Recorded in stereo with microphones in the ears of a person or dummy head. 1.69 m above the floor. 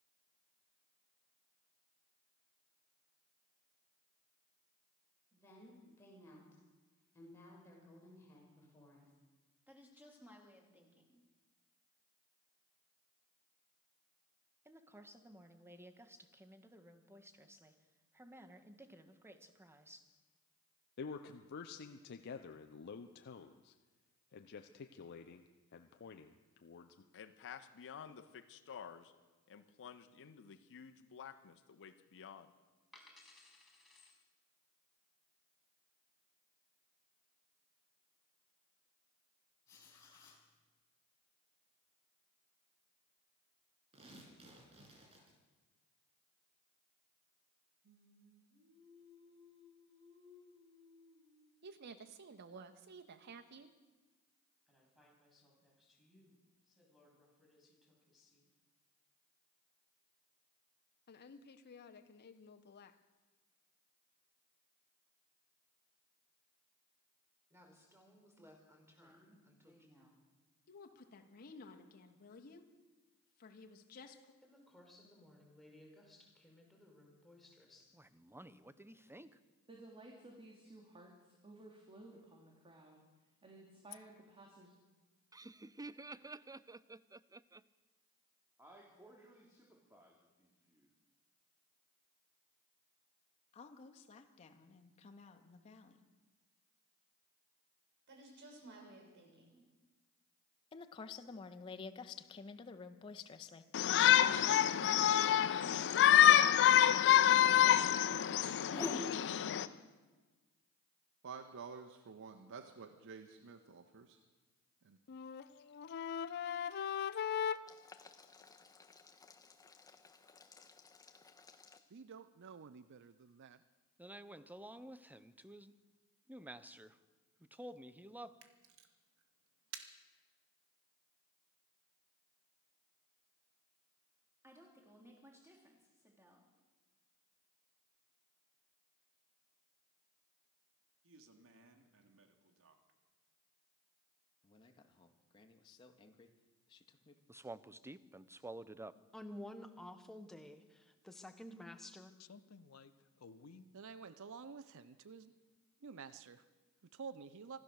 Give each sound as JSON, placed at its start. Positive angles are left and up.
{"t": 5.3, "sound": "a woman speaking", "side_deg": 20, "distance_m": 6.0}
{"t": 9.7, "sound": "a woman speaking", "side_deg": -10, "distance_m": 3.5}
{"t": 14.7, "sound": "a woman speaking", "side_deg": -10, "distance_m": 1.8}
{"t": 21.0, "sound": "a man speaking", "side_deg": 65, "distance_m": 1.0}
{"t": 27.1, "sound": "a man speaking", "side_deg": 65, "distance_m": 1.2}
{"t": 32.9, "sound": "a dropped coin", "side_deg": -5, "distance_m": 4.5}
{"t": 39.7, "sound": "writing", "side_deg": 25, "distance_m": 9.0}
{"t": 43.9, "sound": "tearing paper", "side_deg": -25, "distance_m": 6.0}
{"t": 47.8, "sound": "singing", "side_deg": -60, "distance_m": 7.5}
{"t": 51.6, "sound": "a woman speaking", "side_deg": -60, "distance_m": 1.5}
{"t": 54.7, "sound": "a woman speaking", "side_deg": 5, "distance_m": 9.5}
{"t": 61.1, "sound": "a woman speaking", "side_deg": 50, "distance_m": 1.5}
{"t": 67.5, "sound": "a woman speaking", "side_deg": -20, "distance_m": 5.0}
{"t": 68.9, "sound": "a woman speaking", "side_deg": -15, "distance_m": 5.0}
{"t": 70.7, "sound": "a woman speaking", "side_deg": 55, "distance_m": 2.5}
{"t": 74.4, "sound": "a woman speaking", "side_deg": 5, "distance_m": 5.0}
{"t": 77.9, "sound": "a man speaking", "side_deg": -15, "distance_m": 0.9}
{"t": 79.7, "sound": "a woman speaking", "side_deg": -35, "distance_m": 3.0}
{"t": 83.7, "sound": "scissors", "side_deg": 65, "distance_m": 1.2}
{"t": 85.3, "sound": "laughter", "side_deg": -20, "distance_m": 0.5}
{"t": 88.6, "sound": "a man speaking", "side_deg": -15, "distance_m": 3.0}
{"t": 93.5, "sound": "a woman speaking", "side_deg": 40, "distance_m": 2.0}
{"t": 98.1, "sound": "a woman speaking", "side_deg": -70, "distance_m": 7.0}
{"t": 100.7, "sound": "a woman speaking", "side_deg": 35, "distance_m": 1.4}
{"t": 103.7, "sound": "a shout", "side_deg": 60, "distance_m": 1.1}
{"t": 108.7, "sound": "a whoosh", "side_deg": 10, "distance_m": 3.0}
{"t": 111.2, "sound": "a man speaking", "side_deg": -65, "distance_m": 1.4}
{"t": 115.1, "sound": "a flute", "side_deg": 65, "distance_m": 1.0}
{"t": 117.7, "sound": "boiling", "side_deg": 15, "distance_m": 1.3}
{"t": 121.9, "sound": "a man speaking", "side_deg": -65, "distance_m": 0.7}
{"t": 124.0, "sound": "a man speaking", "side_deg": -5, "distance_m": 1.0}
{"t": 128.4, "sound": "a camera shutter", "side_deg": -75, "distance_m": 2.0}
{"t": 134.4, "sound": "a woman speaking", "side_deg": -20, "distance_m": 3.5}
{"t": 141.0, "sound": "a man speaking", "side_deg": -70, "distance_m": 2.5}
{"t": 144.4, "sound": "a man speaking", "side_deg": 35, "distance_m": 2.5}
{"t": 147.3, "sound": "a man speaking", "side_deg": -20, "distance_m": 0.7}
{"t": 149.1, "sound": "a woman speaking", "side_deg": 0, "distance_m": 1.4}
{"t": 152.2, "sound": "a man speaking", "side_deg": 85, "distance_m": 1.4}
{"t": 153.7, "sound": "a man speaking", "side_deg": -80, "distance_m": 0.9}